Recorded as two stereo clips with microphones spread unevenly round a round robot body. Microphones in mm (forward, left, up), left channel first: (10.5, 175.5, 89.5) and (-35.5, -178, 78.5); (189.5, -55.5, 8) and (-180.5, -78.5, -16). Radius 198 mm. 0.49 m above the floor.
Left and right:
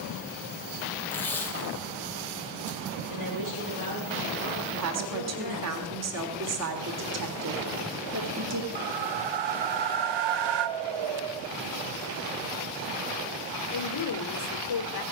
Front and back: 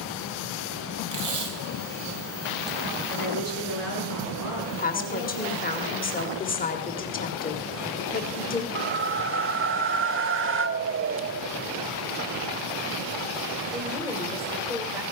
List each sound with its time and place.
1.1 s tape being pulled: 170° left, 2.5 m
3.1 s a woman speaking: 125° right, 9.5 m
4.8 s a woman speaking: 65° right, 1.9 m
8.8 s a whoosh: 115° right, 0.8 m
13.7 s a woman speaking: 105° left, 1.5 m